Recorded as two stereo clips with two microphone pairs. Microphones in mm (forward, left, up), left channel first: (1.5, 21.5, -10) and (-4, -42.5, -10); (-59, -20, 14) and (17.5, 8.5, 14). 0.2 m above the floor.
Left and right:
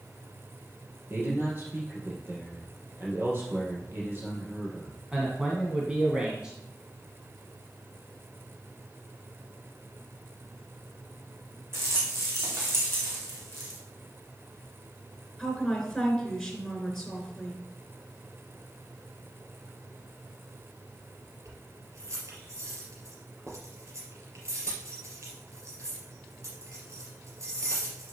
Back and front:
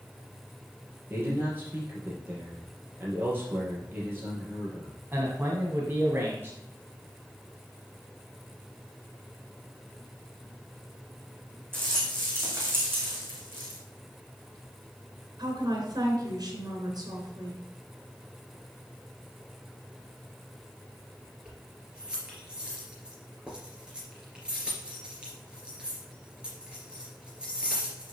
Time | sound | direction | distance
1.1 | a man speaking | 45° right | 4.5 m
5.1 | a man speaking | 25° right | 1.7 m
11.7 | a rattle | 45° right | 3 m
15.4 | a woman speaking | straight ahead | 3 m
21.4 | keys jangling | 55° right | 3 m